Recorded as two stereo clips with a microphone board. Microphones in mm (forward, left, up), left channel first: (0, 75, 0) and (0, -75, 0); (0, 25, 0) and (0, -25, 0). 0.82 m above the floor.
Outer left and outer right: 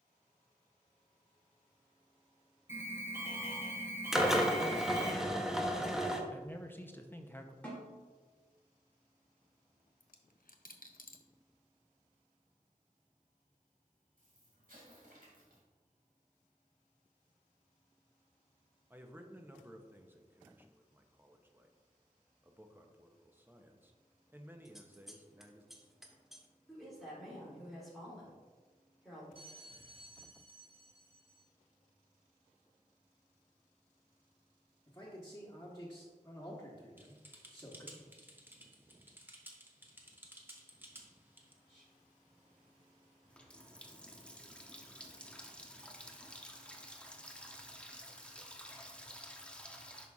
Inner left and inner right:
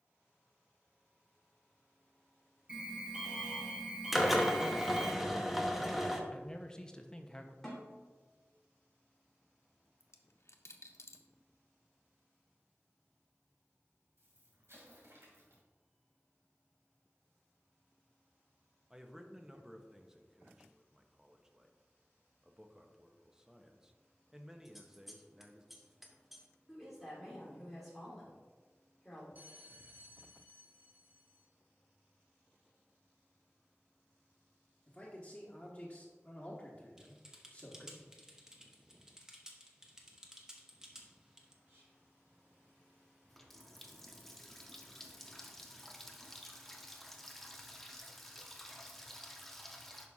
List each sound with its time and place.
2.7 s an alarm: 15° right (ahead or behind), 2.5 m
4.1 s a drill: 5° right (ahead or behind), 0.8 m
6.3 s a man speaking: 15° left (ahead or behind), 0.7 m
7.6 s a snare drum: 10° left (ahead or behind), 3 m
10.0 s a dropped coin: 70° left (ahead or behind), 0.6 m
14.2 s an explosion: 70° right (ahead or behind), 2.5 m
18.9 s a man speaking: 15° right (ahead or behind), 0.7 m
24.6 s scissors: 5° right (ahead or behind), 0.8 m
26.7 s a woman speaking: centre (ahead or behind), 3 m
29.4 s a bell: 40° right (ahead or behind), 0.7 m
34.9 s a man speaking: 20° left (ahead or behind), 1.1 m
37.0 s typing on a keyboard: 10° right (ahead or behind), 1.0 m
41.6 s whispering: 55° right (ahead or behind), 1.9 m
43.3 s a running tap: 5° left (ahead or behind), 0.8 m